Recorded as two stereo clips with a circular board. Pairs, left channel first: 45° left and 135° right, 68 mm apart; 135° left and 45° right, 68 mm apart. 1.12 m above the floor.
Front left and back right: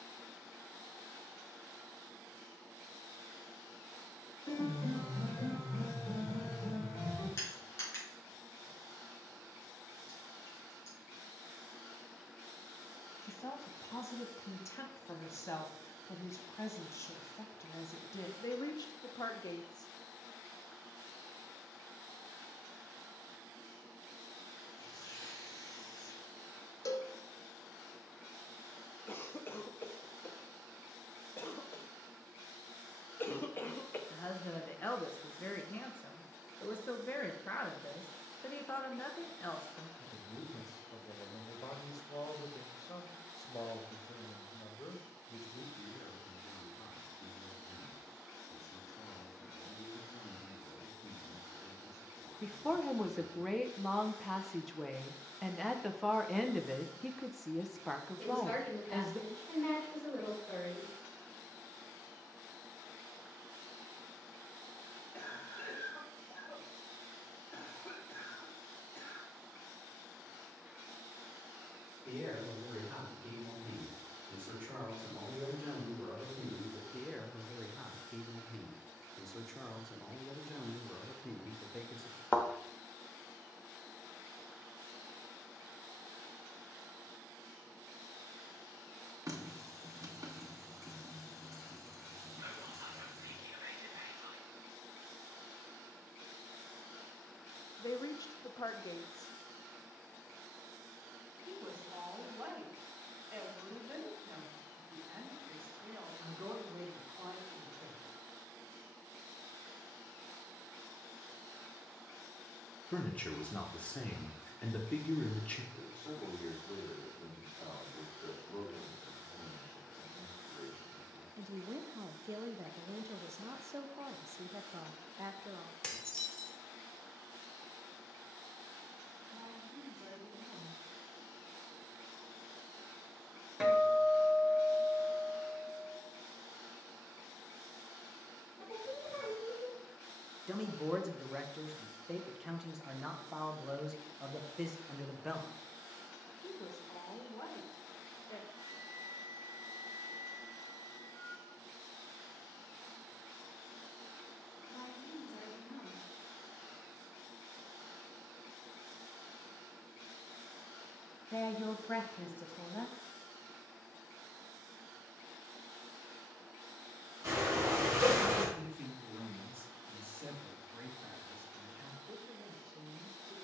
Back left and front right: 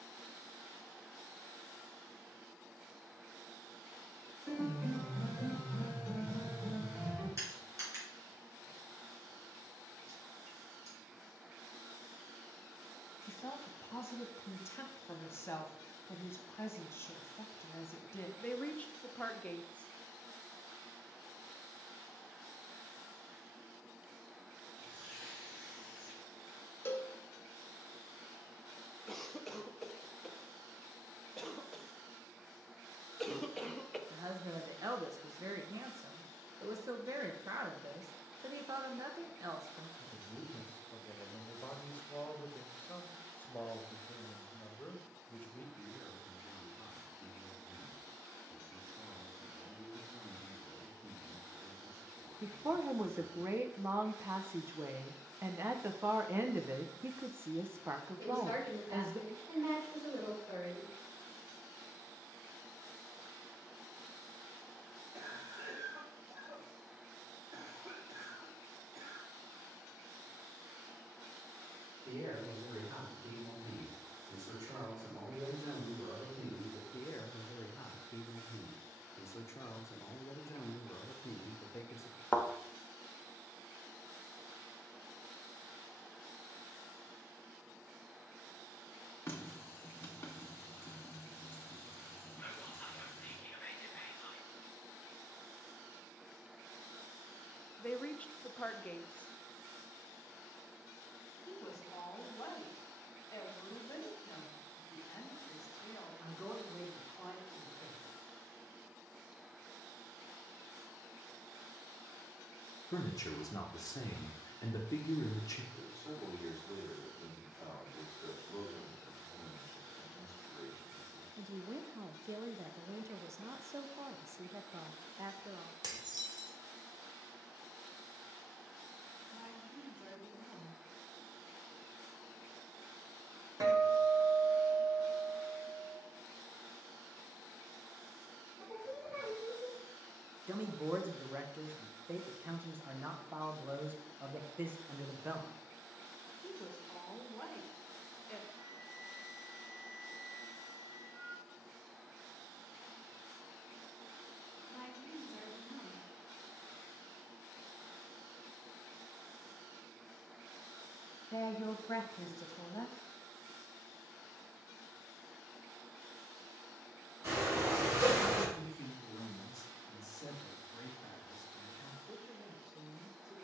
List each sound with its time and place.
4.5 s a piano: 15° left, 4 m
7.4 s crushing: 5° right, 4 m
13.2 s a woman speaking: 90° left, 1.1 m
18.4 s a woman speaking: 65° left, 0.7 m
24.8 s tearing paper: 20° left, 4 m
26.9 s a cowbell: 80° left, 0.5 m
29.1 s a cough: 55° left, 0.8 m
34.1 s a woman speaking: 15° right, 0.9 m
40.0 s a man speaking: 75° left, 1.1 m
45.8 s a man speaking: 5° left, 2.5 m
52.4 s a woman speaking: 40° right, 0.6 m
58.2 s a woman speaking: 30° right, 4 m
65.1 s a cough: 10° right, 1.1 m
72.0 s a man speaking: 70° right, 3.5 m
76.9 s a man speaking: 130° left, 0.9 m
82.3 s a thud: 85° left, 0.8 m
89.3 s a running tap: 170° right, 1.0 m
92.4 s whispering: 160° right, 1.4 m
97.8 s a woman speaking: 65° left, 0.6 m
101.5 s a woman speaking: 175° left, 1.6 m
106.2 s a man speaking: 115° right, 1.7 m
112.9 s a man speaking: 115° left, 0.7 m
115.7 s a man speaking: 15° right, 3.5 m
121.4 s a woman speaking: 90° right, 0.6 m
125.8 s dishes clattering: 30° right, 1.1 m
129.3 s a woman speaking: 120° right, 1.8 m
133.6 s a guitar: 55° right, 1.3 m
138.6 s singing: 5° left, 3.5 m
140.5 s a man speaking: 55° right, 0.8 m
146.4 s a woman speaking: 65° left, 1.1 m
148.5 s a flute: 40° left, 3.5 m
154.7 s a woman speaking: 40° left, 1.9 m
161.3 s a woman speaking: 100° left, 1.0 m
167.2 s breathing: 90° right, 2.5 m
168.6 s a man speaking: 170° left, 1.4 m
172.1 s a woman speaking: 125° right, 1.7 m